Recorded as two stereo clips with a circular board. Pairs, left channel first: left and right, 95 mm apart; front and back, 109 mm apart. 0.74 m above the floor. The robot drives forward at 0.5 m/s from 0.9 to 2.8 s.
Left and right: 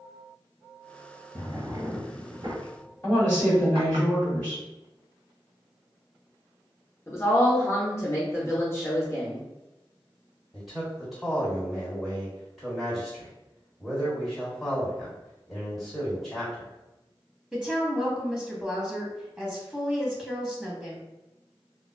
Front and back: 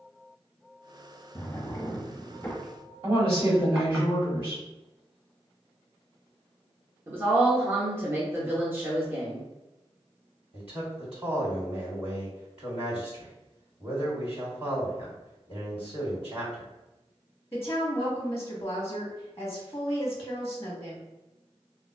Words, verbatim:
I want to see if the knife's yours. It was all hung to make the villain show his game. They took the tall young man away to a magistrate, whither we shall follow him in an ensuing chapter. The town welcomed Mister Blauzert as fully as Carol snubbed him.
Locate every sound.
1.4 s a drawer: 50° right, 1.1 m; by 4.0 s 90° right, 0.9 m
3.0 s a woman speaking: 150° left, 1.7 m
7.1 s a woman speaking: 125° left, 0.6 m
10.5 s a man speaking: straight behind, 1.8 m
17.5 s a woman speaking: 5° left, 0.5 m